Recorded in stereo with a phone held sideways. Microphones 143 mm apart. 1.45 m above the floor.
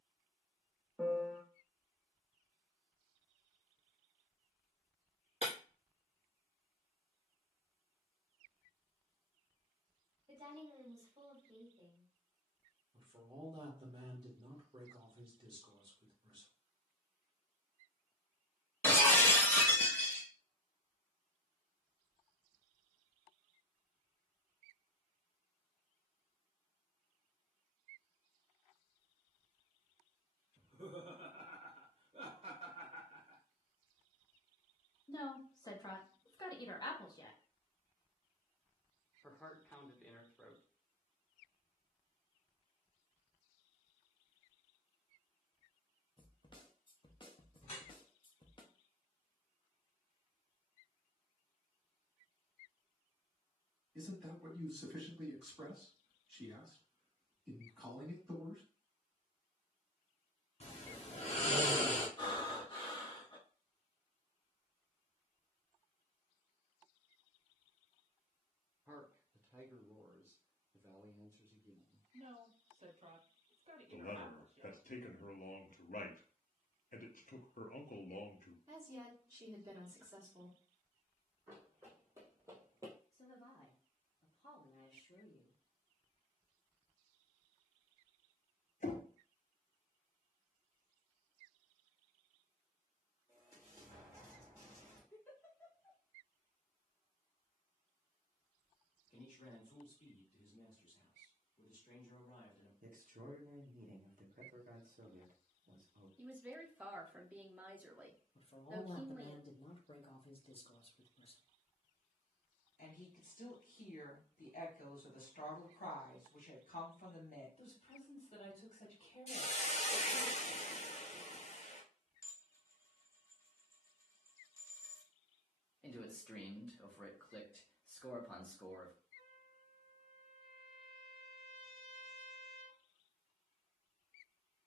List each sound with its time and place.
1.0 s a piano: 5° right (ahead or behind), 0.6 m
5.4 s breaking glass: 50° right (ahead or behind), 1.1 m
10.3 s a woman speaking: 35° right (ahead or behind), 1.7 m
12.9 s a man speaking: 35° right (ahead or behind), 1.3 m
18.8 s breaking glass: 15° left (ahead or behind), 0.8 m
30.6 s laughter: 45° right (ahead or behind), 1.3 m
35.1 s a woman speaking: 25° left (ahead or behind), 0.8 m
39.2 s a man speaking: 10° left (ahead or behind), 0.9 m
46.2 s a snare drum: 35° left (ahead or behind), 0.6 m
47.6 s dripping: 45° left (ahead or behind), 1.9 m
54.0 s a man speaking: 5° right (ahead or behind), 1.7 m
60.6 s snoring: 45° left (ahead or behind), 0.9 m
62.2 s breathing: 35° left (ahead or behind), 1.0 m
68.9 s a man speaking: 15° right (ahead or behind), 0.8 m
72.1 s a woman speaking: 50° right (ahead or behind), 0.6 m
73.9 s a man speaking: 70° left (ahead or behind), 0.6 m
78.7 s a woman speaking: 25° right (ahead or behind), 1.6 m
81.5 s running footsteps: 20° right (ahead or behind), 2.5 m
83.1 s a woman speaking: 50° left (ahead or behind), 1.1 m
88.8 s knocking: 65° left (ahead or behind), 0.8 m
93.3 s an explosion: 20° right (ahead or behind), 1.6 m
95.1 s a giggle: 15° left (ahead or behind), 0.8 m
99.1 s a man speaking: 55° left (ahead or behind), 1.2 m
102.8 s a man speaking: 75° right (ahead or behind), 0.9 m
106.2 s a woman speaking: 10° right (ahead or behind), 0.5 m
108.3 s a man speaking: 45° left (ahead or behind), 0.7 m
112.8 s a woman speaking: 70° left (ahead or behind), 1.2 m
117.6 s a woman speaking: 45° left (ahead or behind), 1.0 m
119.3 s a hiss: 50° left (ahead or behind), 0.6 m
122.2 s dishes clattering: 20° left (ahead or behind), 0.7 m
125.8 s a man speaking: 5° left (ahead or behind), 1.1 m
129.2 s a trumpet: 50° left (ahead or behind), 1.7 m